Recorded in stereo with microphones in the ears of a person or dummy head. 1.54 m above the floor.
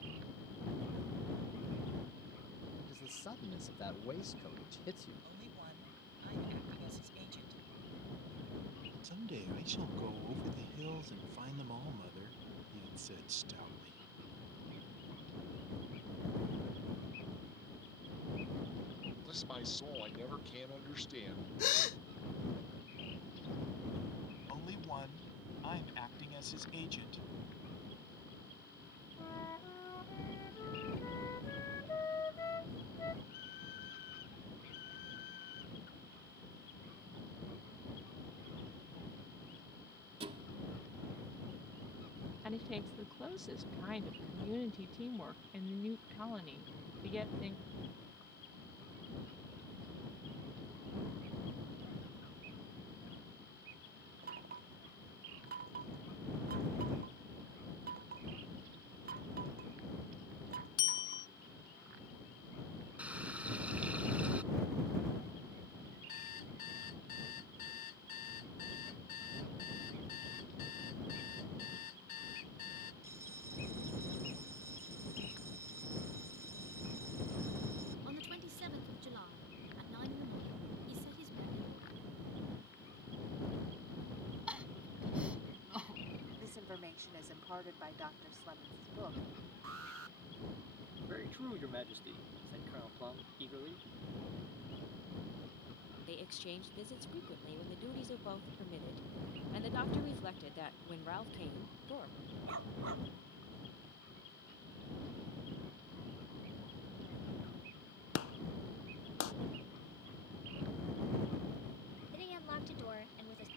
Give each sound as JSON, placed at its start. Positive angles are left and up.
{"t": 2.8, "sound": "a man speaking", "side_deg": 20}
{"t": 5.2, "sound": "a man speaking", "side_deg": -60}
{"t": 9.0, "sound": "a man speaking", "side_deg": -45}
{"t": 19.2, "sound": "a man speaking", "side_deg": 0}
{"t": 21.6, "sound": "a gasp", "side_deg": 45}
{"t": 24.5, "sound": "a man speaking", "side_deg": 25}
{"t": 29.2, "sound": "a flute", "side_deg": 20}
{"t": 33.2, "sound": "a scream", "side_deg": 65}
{"t": 40.2, "sound": "a thud", "side_deg": -40}
{"t": 42.4, "sound": "a woman speaking", "side_deg": -5}
{"t": 54.2, "sound": "knocking", "side_deg": -50}
{"t": 60.8, "sound": "a bell", "side_deg": 25}
{"t": 63.0, "sound": "a running tap", "side_deg": -10}
{"t": 66.1, "sound": "an alarm clock", "side_deg": 50}
{"t": 73.0, "sound": "a bell", "side_deg": -20}
{"t": 78.0, "sound": "a woman speaking", "side_deg": -75}
{"t": 84.5, "sound": "crying", "side_deg": -10}
{"t": 86.4, "sound": "a woman speaking", "side_deg": -20}
{"t": 89.6, "sound": "an alarm", "side_deg": -80}
{"t": 91.1, "sound": "a man speaking", "side_deg": -15}
{"t": 96.1, "sound": "a woman speaking", "side_deg": 45}
{"t": 102.5, "sound": "a dog barking", "side_deg": -80}
{"t": 108.2, "sound": "an explosion", "side_deg": 80}
{"t": 112.1, "sound": "a woman speaking", "side_deg": 40}